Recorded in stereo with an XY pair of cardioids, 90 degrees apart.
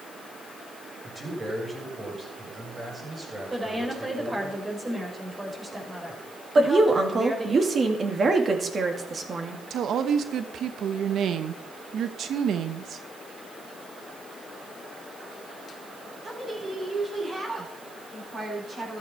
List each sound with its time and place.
1.0 s a man speaking: 30° right, 7.5 m
3.5 s a woman speaking: 20° right, 4.5 m
6.5 s a woman speaking: 40° right, 2.5 m
9.7 s a woman speaking: 70° right, 1.0 m
16.2 s a woman speaking: 45° right, 7.5 m